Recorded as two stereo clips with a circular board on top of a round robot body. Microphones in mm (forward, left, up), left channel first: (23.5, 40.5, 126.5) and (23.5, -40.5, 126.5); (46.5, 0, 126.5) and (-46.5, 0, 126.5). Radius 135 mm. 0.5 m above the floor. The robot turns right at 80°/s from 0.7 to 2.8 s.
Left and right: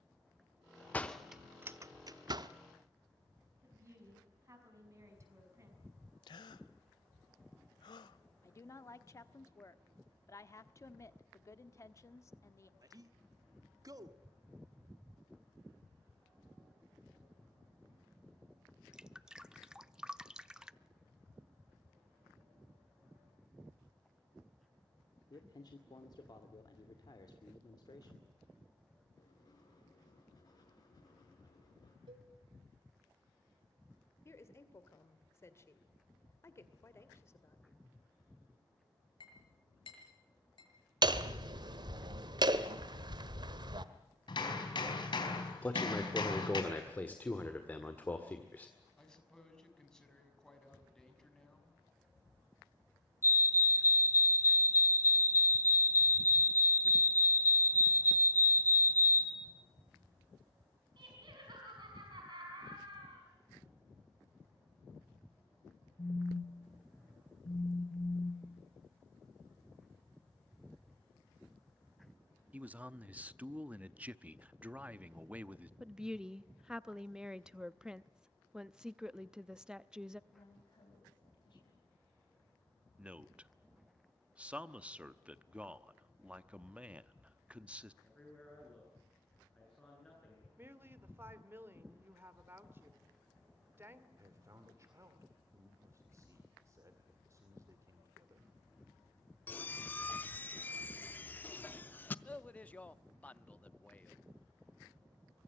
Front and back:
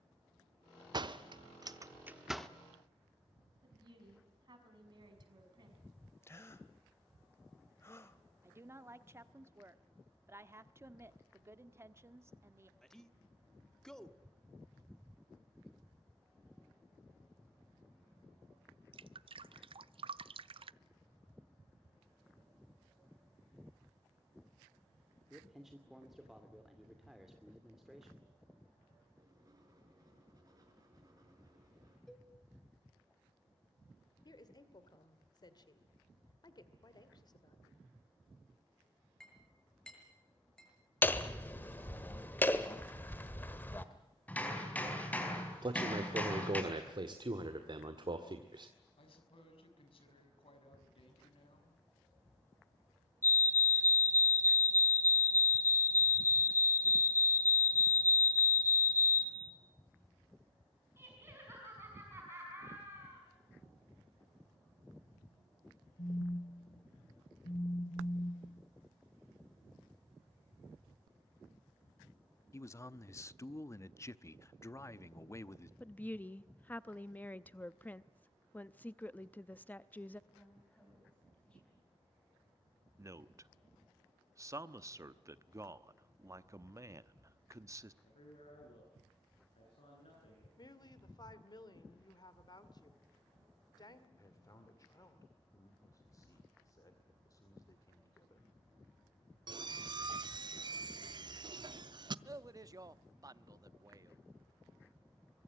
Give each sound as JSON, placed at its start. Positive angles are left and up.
{"t": 0.9, "sound": "a door slam", "azimuth_deg": 155, "distance_m": 1.2}
{"t": 3.6, "sound": "a woman speaking", "azimuth_deg": -145, "distance_m": 6.0}
{"t": 6.2, "sound": "a gasp", "azimuth_deg": 65, "distance_m": 0.6}
{"t": 8.4, "sound": "a woman speaking", "azimuth_deg": 125, "distance_m": 1.4}
{"t": 12.8, "sound": "a man speaking", "azimuth_deg": -85, "distance_m": 1.9}
{"t": 18.9, "sound": "dripping", "azimuth_deg": -170, "distance_m": 0.6}
{"t": 25.3, "sound": "a man speaking", "azimuth_deg": 95, "distance_m": 2.5}
{"t": 29.2, "sound": "writing", "azimuth_deg": 130, "distance_m": 5.5}
{"t": 32.1, "sound": "a cowbell", "azimuth_deg": -85, "distance_m": 3.0}
{"t": 34.2, "sound": "a woman speaking", "azimuth_deg": 35, "distance_m": 2.0}
{"t": 39.2, "sound": "a clink", "azimuth_deg": 85, "distance_m": 7.0}
{"t": 41.0, "sound": "hammering", "azimuth_deg": -70, "distance_m": 1.4}
{"t": 44.3, "sound": "hammering", "azimuth_deg": 75, "distance_m": 5.0}
{"t": 45.6, "sound": "a man speaking", "azimuth_deg": 155, "distance_m": 1.8}
{"t": 49.0, "sound": "a man speaking", "azimuth_deg": 5, "distance_m": 5.5}
{"t": 53.2, "sound": "a fire alarm", "azimuth_deg": -50, "distance_m": 3.0}
{"t": 61.0, "sound": "laughter", "azimuth_deg": -115, "distance_m": 5.0}
{"t": 66.0, "sound": "a phone buzzing", "azimuth_deg": 45, "distance_m": 2.5}
{"t": 72.5, "sound": "a man speaking", "azimuth_deg": -30, "distance_m": 0.9}
{"t": 75.8, "sound": "a woman speaking", "azimuth_deg": -30, "distance_m": 0.7}
{"t": 80.3, "sound": "a woman speaking", "azimuth_deg": 75, "distance_m": 5.0}
{"t": 83.0, "sound": "a man speaking", "azimuth_deg": -155, "distance_m": 1.2}
{"t": 88.0, "sound": "a man speaking", "azimuth_deg": 10, "distance_m": 8.0}
{"t": 90.6, "sound": "a woman speaking", "azimuth_deg": -35, "distance_m": 2.0}
{"t": 94.2, "sound": "a man speaking", "azimuth_deg": -45, "distance_m": 2.5}
{"t": 99.5, "sound": "a squeak", "azimuth_deg": 155, "distance_m": 0.7}
{"t": 102.2, "sound": "a man speaking", "azimuth_deg": 155, "distance_m": 0.9}